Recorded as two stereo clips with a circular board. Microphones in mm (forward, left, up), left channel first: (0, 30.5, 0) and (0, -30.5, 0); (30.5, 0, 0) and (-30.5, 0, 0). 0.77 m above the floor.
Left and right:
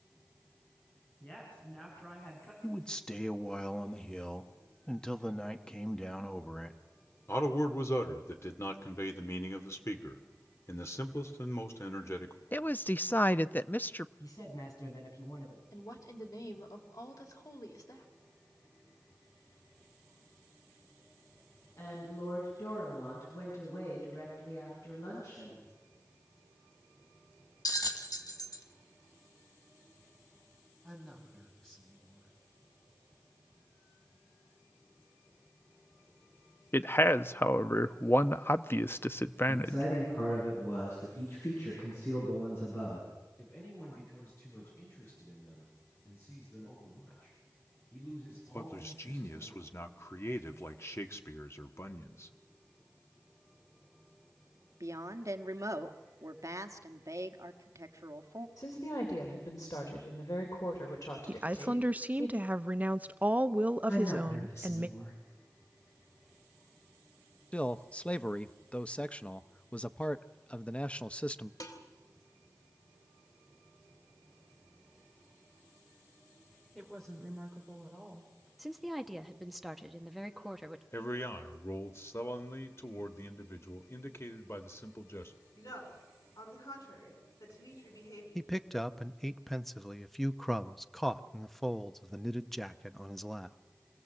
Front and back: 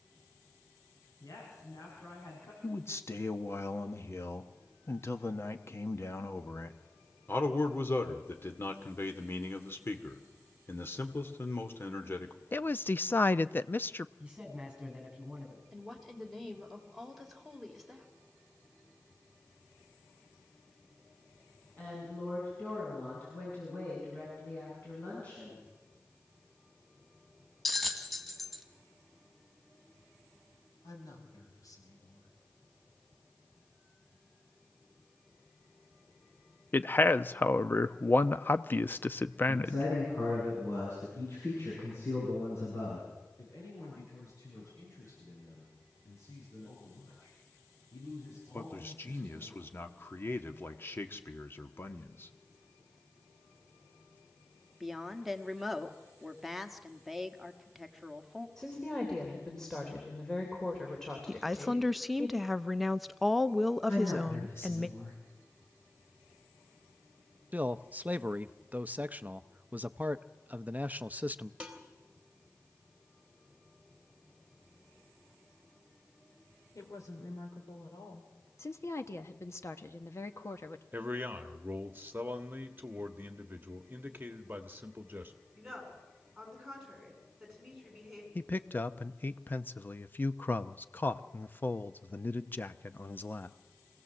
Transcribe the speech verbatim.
He would stay a while on the hill until the night came down over it. Not a word was uttered that did not convey the meaning of the speaker in the simplest and most energetic. It was decided that Mister He said, Master, that if you wanted to... And what in the name of all that's holy is that? And Lord Dorimont went away directly after luncheon. I'm not nervous anymore. It has, however, one obvious disadvantage. The exciting part of it was that each feature concealed the ones above. If anyone becomes too much interested in them and sees them overmuch, he loses all... Butler's genius was not creative like Shakespeare's or Bunyan's. Beyond and remote were vast and vague architectural forms. Since the idea had been started in the very quarter which ought to... The Icelander seemed to have renounced all will of his own and made... Still, slavery, though sectional, was a part of the national system. It wasn't remarkable at all. Since the idea had been started in the very quarter which... Every honor rolled sullenly toward the individual indicated by the simple gesture. No, on the contrary, that Dmitri behaved... He picked up and ate pensively a few crumbs caught in the folds of the knitted jacket on his lap.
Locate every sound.
1.2 s a woman speaking: 20° left, 5 m
2.6 s a man speaking: 15° left, 1.3 m
7.3 s a man speaking: 50° left, 1.9 m
12.5 s a woman speaking: 40° left, 0.5 m
14.2 s a man speaking: 105° left, 7 m
15.7 s a woman speaking: 95° left, 3.5 m
21.8 s a woman speaking: 65° left, 8 m
27.6 s a bell: 90° left, 1.9 m
30.8 s a man speaking: 10° left, 6 m
36.7 s a man speaking: 45° left, 0.6 m
39.5 s a man speaking: 45° left, 7 m
43.4 s a man speaking: 35° left, 10 m
48.5 s a man speaking: 50° left, 1.3 m
54.8 s a woman speaking: 95° right, 1.4 m
58.6 s a woman speaking: 80° left, 3.5 m
61.3 s a woman speaking: 95° right, 0.6 m
63.9 s a man speaking: 50° left, 9 m
67.5 s a man speaking: 145° left, 0.6 m
71.6 s dishes clattering: 105° left, 3 m
76.8 s a woman speaking: 5° left, 3 m
78.6 s a woman speaking: straight ahead, 1.1 m
80.9 s a man speaking: 125° left, 1.7 m
85.5 s a woman speaking: 90° left, 7.5 m
88.3 s a man speaking: 5° left, 0.7 m